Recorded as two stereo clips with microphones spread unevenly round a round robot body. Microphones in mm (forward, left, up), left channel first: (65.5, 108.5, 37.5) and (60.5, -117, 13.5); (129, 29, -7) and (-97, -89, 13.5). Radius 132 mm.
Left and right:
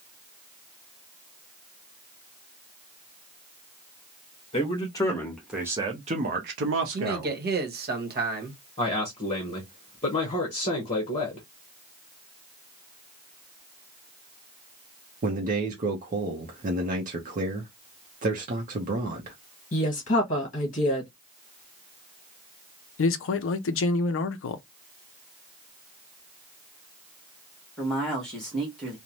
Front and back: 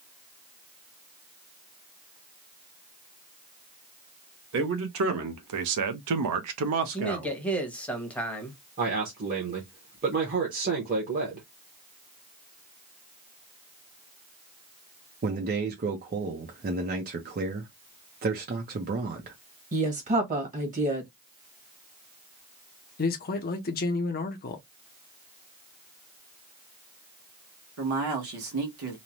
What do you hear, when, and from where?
4.5 s a man speaking: 160° left, 1.1 m; by 7.3 s 105° right, 0.9 m
6.9 s a man speaking: 55° right, 1.1 m
8.8 s a man speaking: 155° left, 0.9 m
15.2 s a man speaking: 110° right, 0.7 m
19.7 s a woman speaking: 150° left, 1.1 m
23.0 s a man speaking: 70° left, 0.5 m
27.8 s a man speaking: straight behind, 1.2 m